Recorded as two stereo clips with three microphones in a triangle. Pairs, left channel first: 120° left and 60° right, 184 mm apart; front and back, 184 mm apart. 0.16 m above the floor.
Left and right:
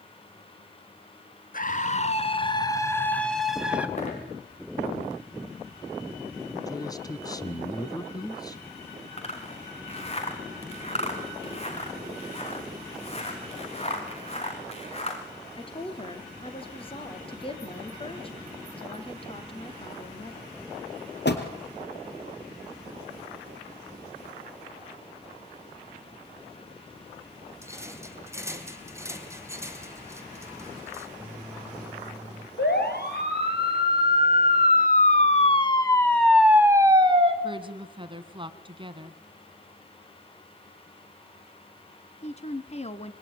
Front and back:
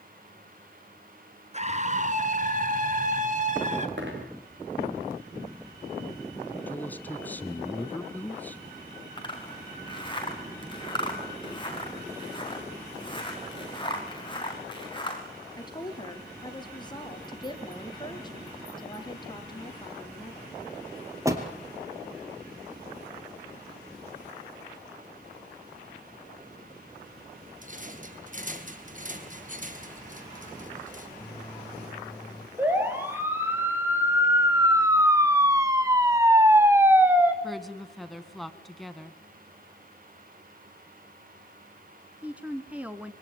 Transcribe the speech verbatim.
So let's take some liver pills. I told her I was resolved to give my encouragement, that I had talked to my father and mother. Birds of a feather flocked together. He turned pale when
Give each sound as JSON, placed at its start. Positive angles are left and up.
{"t": 1.5, "sound": "a scream", "azimuth_deg": 140, "distance_m": 2.5}
{"t": 4.0, "sound": "a dropped coin", "azimuth_deg": 170, "distance_m": 6.5}
{"t": 6.7, "sound": "a man speaking", "azimuth_deg": 70, "distance_m": 1.4}
{"t": 9.2, "sound": "a zipper", "azimuth_deg": 65, "distance_m": 4.5}
{"t": 15.6, "sound": "a woman speaking", "azimuth_deg": 65, "distance_m": 3.0}
{"t": 21.2, "sound": "a door slam", "azimuth_deg": 105, "distance_m": 3.0}
{"t": 27.6, "sound": "a rattle", "azimuth_deg": -135, "distance_m": 3.0}
{"t": 31.2, "sound": "a microwave", "azimuth_deg": 0, "distance_m": 1.2}
{"t": 32.6, "sound": "a siren", "azimuth_deg": 100, "distance_m": 4.5}
{"t": 37.4, "sound": "a woman speaking", "azimuth_deg": -90, "distance_m": 1.8}
{"t": 42.2, "sound": "a woman speaking", "azimuth_deg": 100, "distance_m": 1.2}